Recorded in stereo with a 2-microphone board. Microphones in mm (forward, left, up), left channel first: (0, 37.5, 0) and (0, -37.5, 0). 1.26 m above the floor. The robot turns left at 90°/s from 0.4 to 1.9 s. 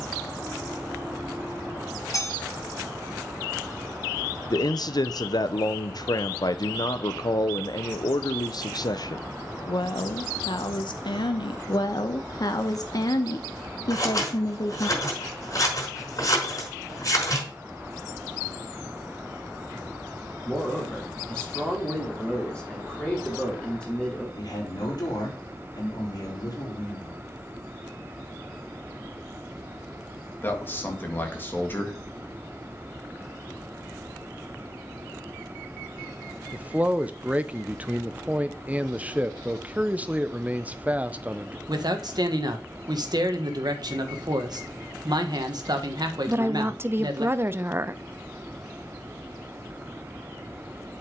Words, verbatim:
The incidents of that long tramp I do not recall in any orderly succession. Well, how's Annie? Well, how's Annie? He said timidly. Moreover, a strong wind arose and carried the boat into mid-ocean. It had no door and only a little window. That was something like a soldier. The floe is breaking between the point and the ship, though curiously it remains fast on a... Without standing up, we stared in the direction of the forest, my hand stopping halfway to my mouth. But I want to be a brother to her.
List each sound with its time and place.
2.1 s cutlery clinking: 45° left (ahead or behind), 5.5 m
4.5 s a man speaking: 60° left (ahead or behind), 0.7 m
9.7 s a woman speaking: 80° left, 0.5 m
11.7 s a woman speaking: 55° left (ahead or behind), 0.8 m
13.9 s scissors: 45° left (ahead or behind), 5.5 m
20.4 s a man speaking: 15° left (ahead or behind), 3 m
24.4 s a man speaking: 60° left (ahead or behind), 3.5 m
30.4 s a man speaking: 30° left (ahead or behind), 2 m
36.5 s a man speaking: 20° right (ahead or behind), 0.6 m
41.7 s a man speaking: 60° right (ahead or behind), 1.4 m
46.3 s a woman speaking: 30° right (ahead or behind), 0.5 m